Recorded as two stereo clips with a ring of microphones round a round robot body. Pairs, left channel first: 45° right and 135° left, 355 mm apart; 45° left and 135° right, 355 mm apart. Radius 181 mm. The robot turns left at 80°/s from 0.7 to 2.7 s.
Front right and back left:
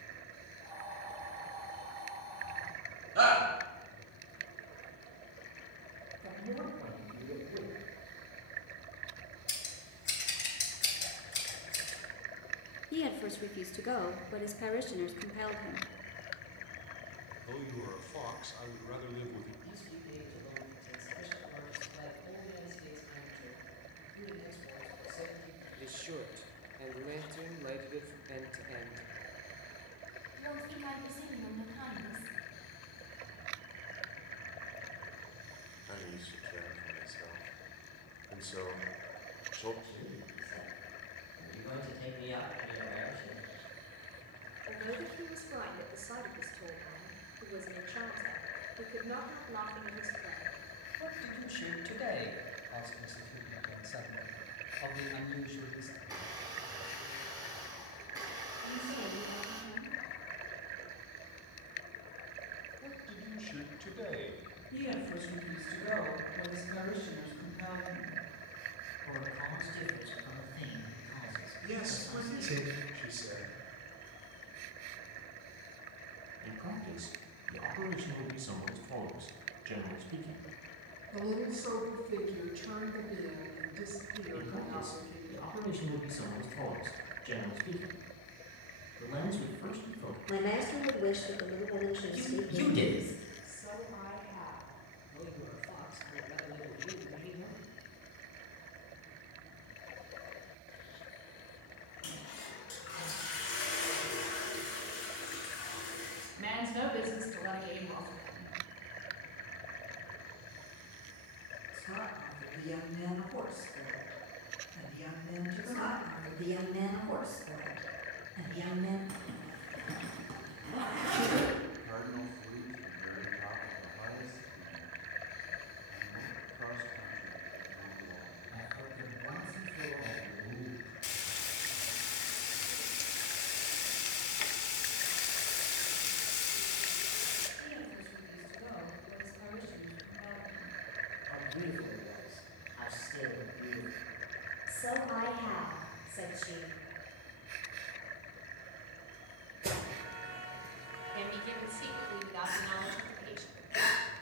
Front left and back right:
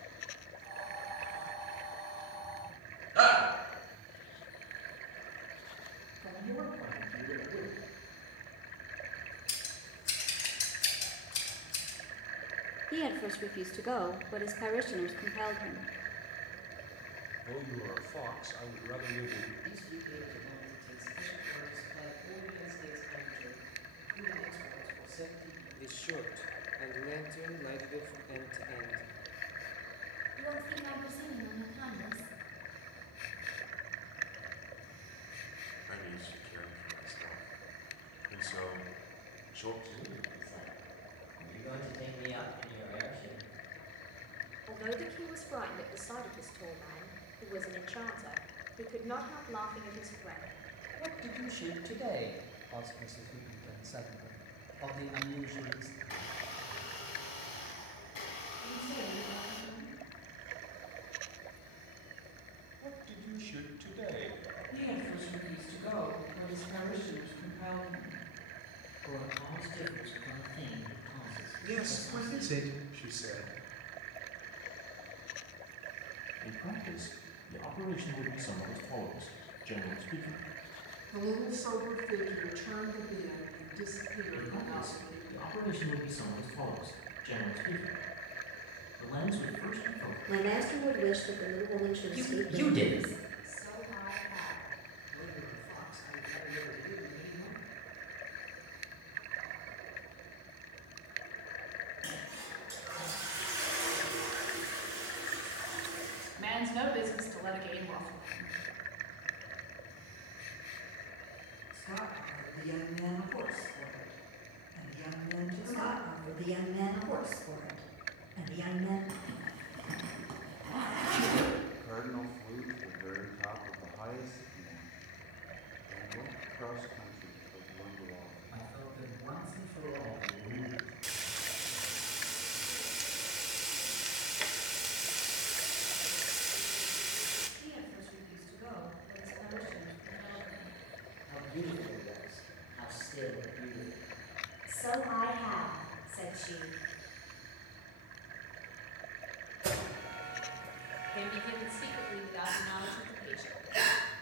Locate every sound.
3.1 s a shout: 165° right, 5.5 m
6.2 s a man speaking: 175° right, 4.5 m
9.5 s scissors: 10° left, 2 m
12.9 s a woman speaking: 40° right, 0.8 m
17.4 s a man speaking: 35° right, 1.4 m
19.6 s a man speaking: 85° right, 5.5 m
25.8 s a man speaking: 90° left, 0.9 m
30.4 s a woman speaking: 165° left, 3 m
35.9 s a man speaking: 25° left, 1.4 m
39.8 s a man speaking: 25° right, 4.5 m
44.7 s a man speaking: 140° left, 1.3 m
51.0 s a man speaking: 55° right, 2 m
56.0 s a blender: 55° left, 2.5 m
58.6 s a woman speaking: 10° right, 2.5 m
62.8 s a man speaking: 135° right, 2 m
64.7 s a woman speaking: straight ahead, 6.5 m
69.1 s a man speaking: 30° right, 4 m
71.6 s a man speaking: 175° right, 2.5 m
76.4 s a man speaking: 110° left, 2.5 m
81.1 s a woman speaking: 170° right, 4 m
84.3 s a man speaking: 15° left, 5 m
90.3 s a woman speaking: 90° right, 1.3 m
92.1 s a man speaking: 45° right, 2 m
93.4 s a woman speaking: 25° left, 3.5 m
95.1 s a man speaking: 25° left, 4 m
102.0 s a toilet flushing: 50° right, 4 m
106.4 s a woman speaking: 160° right, 4 m
111.7 s a woman speaking: 10° left, 4.5 m
115.6 s a woman speaking: 175° left, 3 m
119.1 s a zipper: 170° right, 3 m
121.8 s a man speaking: 135° left, 1.9 m
128.5 s a man speaking: 170° right, 6 m
131.0 s frying: 45° right, 1.0 m
137.6 s a woman speaking: 80° right, 6.5 m
141.3 s a man speaking: 20° right, 5.5 m
144.7 s a woman speaking: 15° left, 2 m
149.6 s an alarm: 160° right, 5.5 m
151.1 s a woman speaking: 105° left, 1.6 m
152.4 s crying: 110° right, 2 m